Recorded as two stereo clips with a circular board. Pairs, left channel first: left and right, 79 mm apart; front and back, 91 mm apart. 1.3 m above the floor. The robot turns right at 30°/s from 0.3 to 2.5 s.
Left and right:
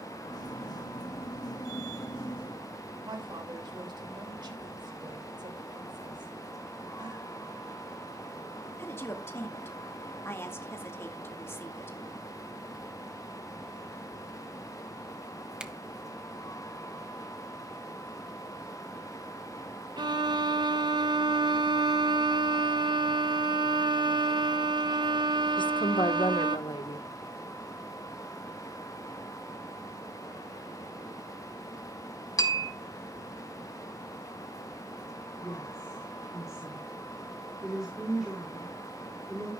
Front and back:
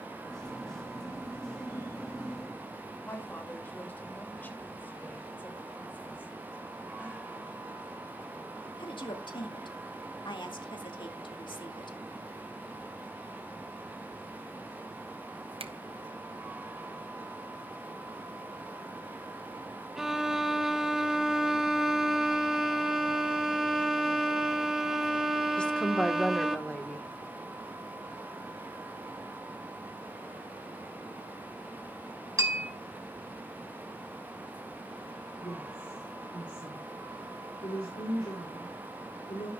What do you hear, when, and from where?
3.0 s a woman speaking: 70° right, 2.5 m
8.8 s a woman speaking: 30° left, 1.9 m
15.6 s a finger snap: 170° right, 0.9 m
20.0 s a violin: 95° right, 0.6 m
25.6 s a woman speaking: 80° left, 1.3 m
32.4 s a bell: 125° left, 2 m
35.4 s a woman speaking: 5° right, 2.5 m